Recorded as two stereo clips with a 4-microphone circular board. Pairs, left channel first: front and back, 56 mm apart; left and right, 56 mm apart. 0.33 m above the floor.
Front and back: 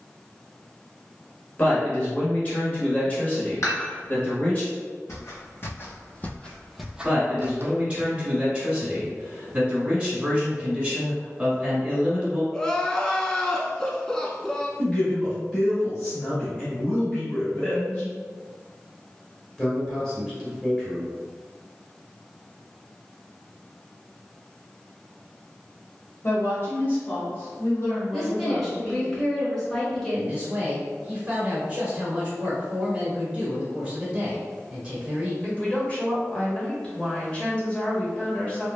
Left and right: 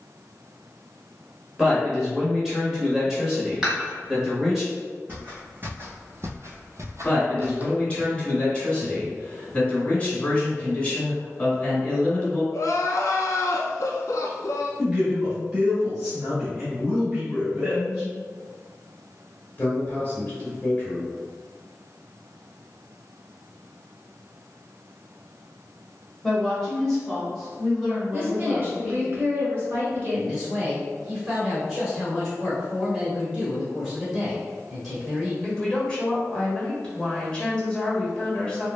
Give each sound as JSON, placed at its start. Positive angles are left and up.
{"t": 1.6, "sound": "a man speaking", "azimuth_deg": -20, "distance_m": 1.0}
{"t": 3.6, "sound": "dishes clattering", "azimuth_deg": -15, "distance_m": 1.4}
{"t": 5.1, "sound": "footsteps", "azimuth_deg": -35, "distance_m": 1.2}
{"t": 7.0, "sound": "a man speaking", "azimuth_deg": 135, "distance_m": 1.3}
{"t": 12.5, "sound": "crying", "azimuth_deg": 80, "distance_m": 0.5}
{"t": 14.8, "sound": "a man speaking", "azimuth_deg": -40, "distance_m": 1.5}
{"t": 19.6, "sound": "a man speaking", "azimuth_deg": 70, "distance_m": 1.5}
{"t": 26.2, "sound": "a woman speaking", "azimuth_deg": 10, "distance_m": 1.1}
{"t": 28.1, "sound": "a woman speaking", "azimuth_deg": -75, "distance_m": 1.8}
{"t": 30.1, "sound": "a man speaking", "azimuth_deg": -175, "distance_m": 1.4}
{"t": 35.4, "sound": "a woman speaking", "azimuth_deg": 35, "distance_m": 1.2}